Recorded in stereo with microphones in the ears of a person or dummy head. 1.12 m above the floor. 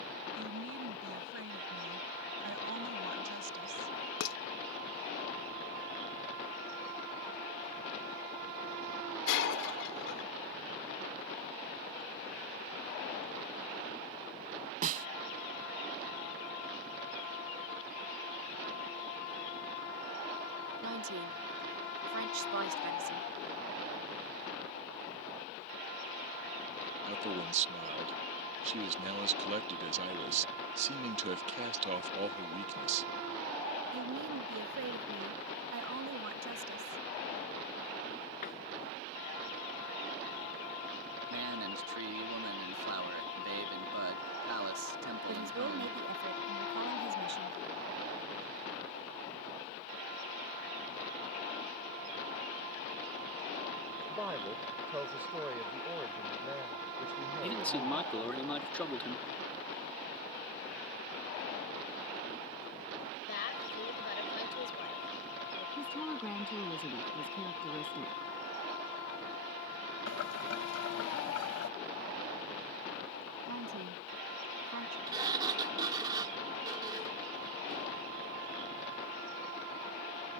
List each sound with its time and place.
0.3 s a woman speaking: 75° right (ahead or behind)
4.2 s dishes clattering: 65° left (ahead or behind)
9.3 s breaking glass: 55° left (ahead or behind)
14.8 s a snare drum: 35° right (ahead or behind)
20.8 s a woman speaking: 75° right (ahead or behind)
27.1 s a man speaking: 30° right (ahead or behind)
33.9 s a woman speaking: 70° right (ahead or behind)
38.4 s a door slam: 60° left (ahead or behind)
41.3 s a man speaking: 75° right (ahead or behind)
45.3 s a woman speaking: 65° right (ahead or behind)
54.1 s a woman speaking: centre (ahead or behind)
57.4 s a man speaking: 15° left (ahead or behind)
63.3 s a woman speaking: 65° left (ahead or behind)
65.8 s a woman speaking: 15° left (ahead or behind)
70.1 s boiling: 75° left (ahead or behind)
73.5 s a woman speaking: 80° right
75.1 s a sliding door: 10° right (ahead or behind)